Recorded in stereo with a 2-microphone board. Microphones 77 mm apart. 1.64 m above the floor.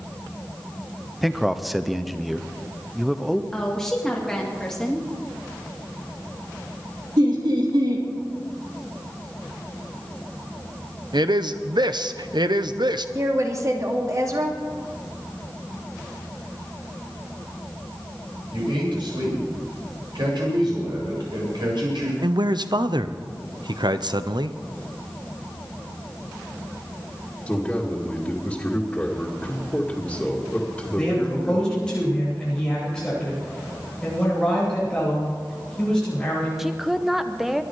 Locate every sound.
1.2 s a man speaking: centre (ahead or behind), 0.8 m
3.5 s a woman speaking: 5° left (ahead or behind), 1.8 m
7.2 s laughter: 70° right (ahead or behind), 2 m
11.1 s a man speaking: 70° right (ahead or behind), 0.8 m
13.2 s a woman speaking: 45° right (ahead or behind), 2.5 m
18.5 s a man speaking: 85° right, 8 m
22.2 s a man speaking: 70° right (ahead or behind), 0.7 m
27.5 s a man speaking: 15° left (ahead or behind), 2 m
31.0 s a man speaking: 10° left (ahead or behind), 9.5 m
36.6 s a woman speaking: 5° right (ahead or behind), 1.0 m